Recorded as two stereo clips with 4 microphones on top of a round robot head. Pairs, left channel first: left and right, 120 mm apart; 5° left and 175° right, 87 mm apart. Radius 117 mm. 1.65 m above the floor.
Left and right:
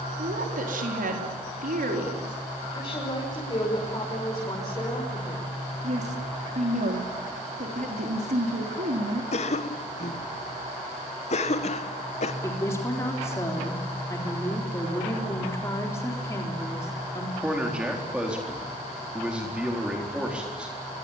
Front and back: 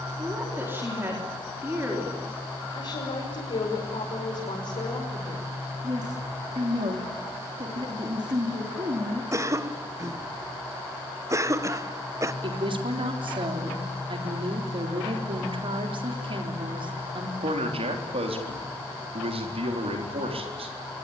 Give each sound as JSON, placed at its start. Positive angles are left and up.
{"t": 0.2, "sound": "a woman speaking", "azimuth_deg": -105, "distance_m": 4.5}
{"t": 2.7, "sound": "a woman speaking", "azimuth_deg": 30, "distance_m": 6.0}
{"t": 5.8, "sound": "a woman speaking", "azimuth_deg": -125, "distance_m": 3.5}
{"t": 9.3, "sound": "a cough", "azimuth_deg": 130, "distance_m": 1.6}
{"t": 12.4, "sound": "a woman speaking", "azimuth_deg": 160, "distance_m": 4.0}
{"t": 17.4, "sound": "a man speaking", "azimuth_deg": -175, "distance_m": 4.0}